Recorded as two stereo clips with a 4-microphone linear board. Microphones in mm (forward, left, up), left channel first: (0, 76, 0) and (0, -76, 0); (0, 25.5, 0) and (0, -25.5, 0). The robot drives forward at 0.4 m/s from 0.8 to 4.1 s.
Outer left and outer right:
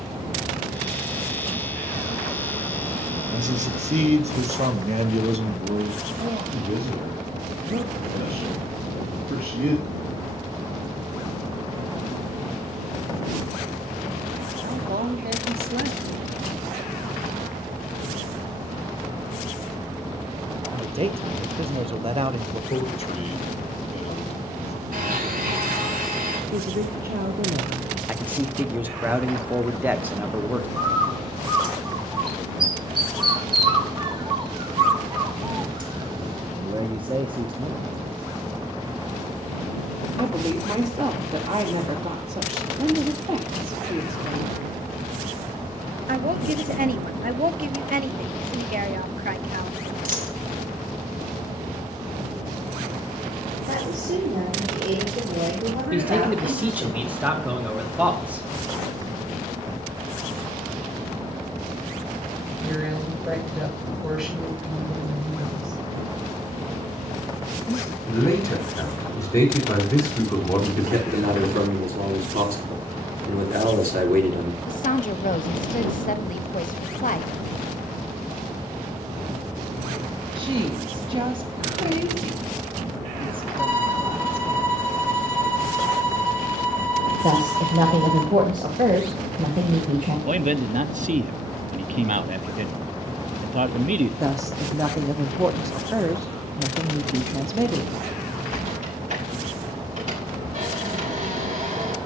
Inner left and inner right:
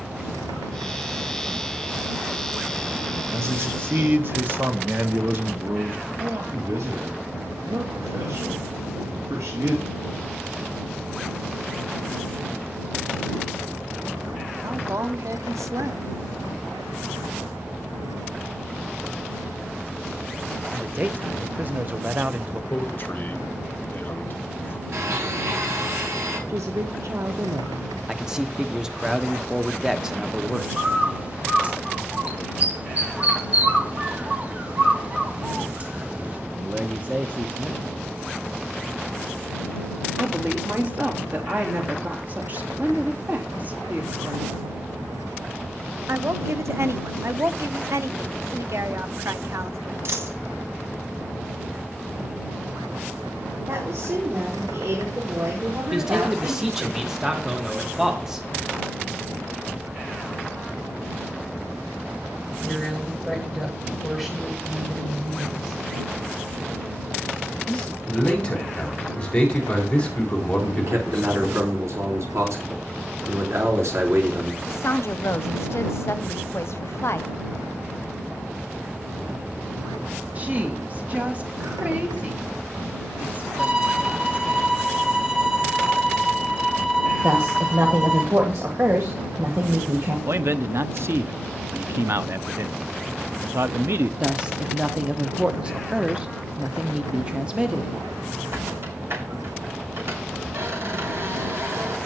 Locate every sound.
3.3 s a man speaking: 55° right (ahead or behind), 1.2 m; by 6.1 s 45° right (ahead or behind), 1.4 m
6.2 s a man speaking: 85° right, 2.5 m
14.6 s a woman speaking: 85° right, 0.9 m
20.7 s a man speaking: 40° right (ahead or behind), 0.9 m
22.7 s a man speaking: 45° left (ahead or behind), 1.0 m
24.9 s a blender: 75° right (ahead or behind), 8.5 m
26.5 s a woman speaking: 75° right (ahead or behind), 1.2 m
28.1 s a man speaking: 10° right (ahead or behind), 1.3 m
30.8 s a bird: 30° right (ahead or behind), 3 m
36.5 s a man speaking: 35° right (ahead or behind), 0.8 m
40.2 s a woman speaking: 40° right (ahead or behind), 3 m
46.1 s a woman speaking: 65° right (ahead or behind), 0.9 m
50.0 s a dropped coin: 65° right (ahead or behind), 3 m
53.7 s a woman speaking: 70° right (ahead or behind), 4.5 m
55.9 s a man speaking: 10° right (ahead or behind), 1.8 m
62.6 s a woman speaking: 5° right (ahead or behind), 9 m
67.7 s a man speaking: 25° left (ahead or behind), 4.5 m
70.7 s a man speaking: 75° right (ahead or behind), 4.5 m
74.7 s a woman speaking: 60° left (ahead or behind), 0.8 m
80.3 s a woman speaking: 35° right (ahead or behind), 2 m
83.6 s a violin: 20° right (ahead or behind), 5 m
87.2 s a woman speaking: 60° right (ahead or behind), 2.0 m
90.3 s a man speaking: 55° right (ahead or behind), 0.7 m
94.2 s a woman speaking: 20° right (ahead or behind), 0.8 m
98.5 s a squeak: 55° right (ahead or behind), 6.5 m